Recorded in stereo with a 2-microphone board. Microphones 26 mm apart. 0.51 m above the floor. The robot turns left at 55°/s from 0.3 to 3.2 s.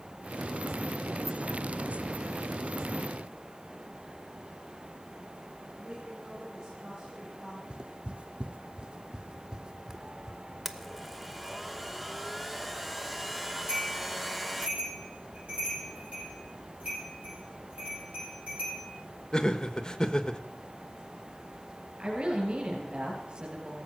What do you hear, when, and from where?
5.8 s a woman speaking: 40° right (ahead or behind), 8 m
7.7 s footsteps: 40° right (ahead or behind), 0.7 m; by 10.4 s 25° right (ahead or behind), 1.5 m
10.7 s a blender: 5° right (ahead or behind), 0.9 m
13.7 s a bell: 50° right (ahead or behind), 9 m
19.3 s laughter: 25° left (ahead or behind), 1.2 m
22.0 s a woman speaking: 40° right (ahead or behind), 4 m